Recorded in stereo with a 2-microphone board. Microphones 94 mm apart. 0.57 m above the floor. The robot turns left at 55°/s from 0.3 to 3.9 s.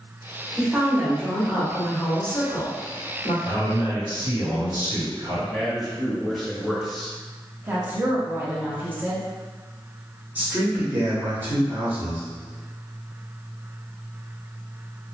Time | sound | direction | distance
0.6 | a woman speaking | 155° right | 1.1 m
3.4 | a man speaking | 40° right (ahead or behind) | 1.9 m
5.5 | a man speaking | 5° right (ahead or behind) | 1.0 m
7.7 | a woman speaking | 20° right (ahead or behind) | 0.7 m
10.3 | a man speaking | 20° right (ahead or behind) | 1.1 m